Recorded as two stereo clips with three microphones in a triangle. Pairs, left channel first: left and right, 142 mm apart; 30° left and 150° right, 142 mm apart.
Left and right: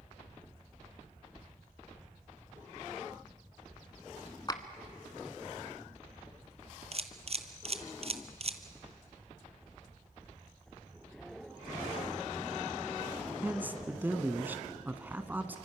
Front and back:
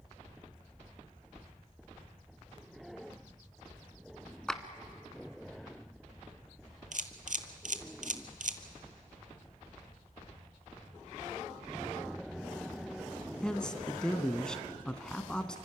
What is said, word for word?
Hence the deluge of half-obscure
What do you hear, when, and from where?
4.5 s a clap: 110° left, 1.0 m
6.9 s a camera shutter: 130° right, 1.1 m
13.4 s a man speaking: 45° right, 1.0 m